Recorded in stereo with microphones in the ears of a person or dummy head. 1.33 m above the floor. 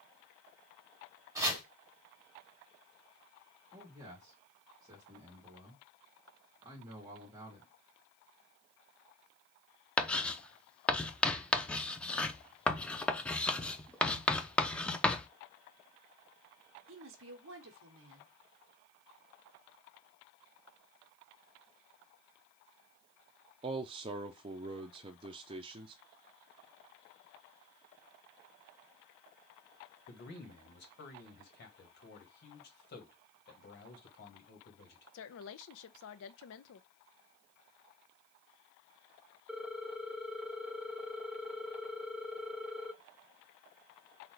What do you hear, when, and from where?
1.4 s chopping: 15° right (ahead or behind), 1.8 m
3.7 s a man speaking: 10° right (ahead or behind), 1.6 m
10.0 s writing: 5° left (ahead or behind), 0.6 m
16.9 s a woman speaking: 65° right (ahead or behind), 1.3 m
23.6 s a man speaking: 30° right (ahead or behind), 0.5 m
30.1 s a man speaking: 55° left (ahead or behind), 1.8 m
35.1 s a woman speaking: 70° left (ahead or behind), 0.6 m
39.5 s a ringtone: 5° right (ahead or behind), 0.5 m